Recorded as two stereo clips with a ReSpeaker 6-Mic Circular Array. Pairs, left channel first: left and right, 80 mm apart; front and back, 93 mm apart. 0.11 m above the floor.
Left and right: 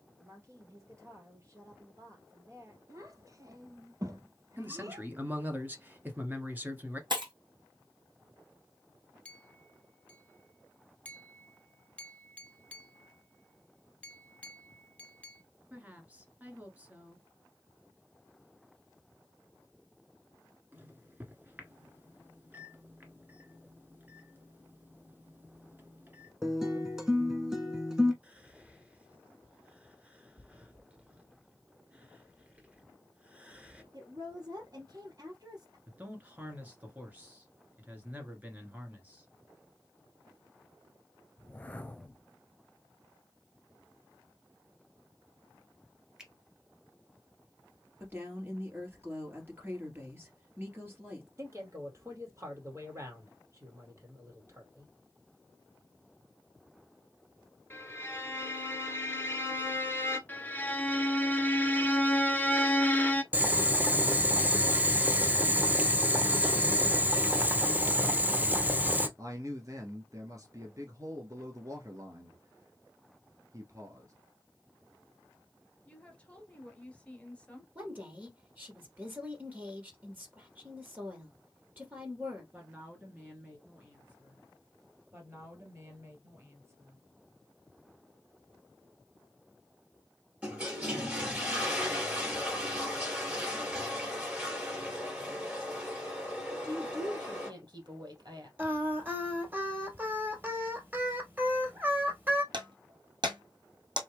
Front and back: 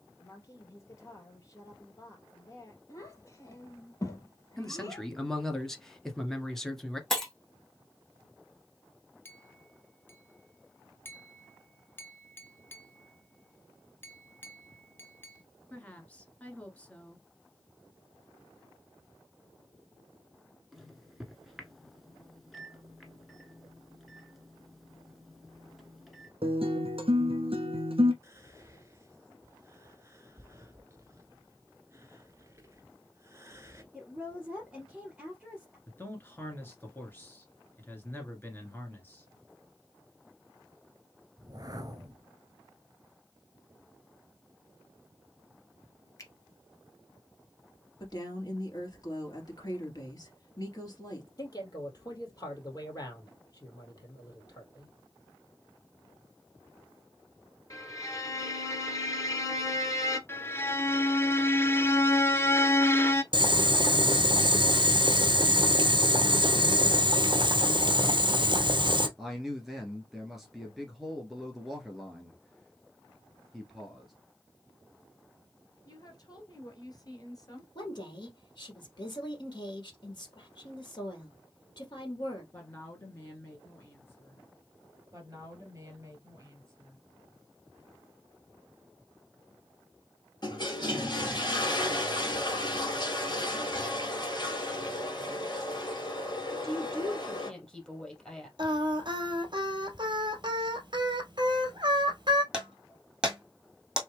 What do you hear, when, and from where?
0.2 s a woman speaking: 50° right, 3 m
2.9 s a child speaking: 50° right, 2 m
4.6 s a man speaking: 80° right, 1.2 m
7.1 s breaking glass: 85° right, 3 m
9.2 s a clink: 35° left, 0.8 m
15.7 s a woman speaking: 55° right, 1.2 m
20.7 s a microwave: 95° right, 1.4 m
26.4 s a guitar: 175° right, 1.2 m
28.2 s whispering: 150° right, 1.2 m
33.9 s a woman speaking: 100° right, 2 m
35.9 s a man speaking: 45° right, 1.6 m
41.4 s a whoosh: 155° left, 0.7 m
46.2 s a finger snap: 15° right, 1.4 m
48.0 s a woman speaking: 35° right, 2.5 m
51.4 s a man speaking: 45° right, 2.5 m
57.7 s a violin: 35° left, 1.5 m
60.3 s a violin: 35° left, 0.6 m
63.3 s boiling: 160° right, 0.8 m
69.2 s a man speaking: 95° right, 1.4 m
75.8 s a woman speaking: 20° left, 1.9 m
77.8 s a woman speaking: 25° right, 2.5 m
82.5 s a woman speaking: 40° right, 1.6 m
85.1 s a woman speaking: 130° right, 2 m
90.4 s a toilet flushing: 25° right, 2.5 m
96.5 s a woman speaking: 80° right, 3 m
98.6 s singing: 155° right, 1.5 m
102.5 s breaking glass: 100° right, 2 m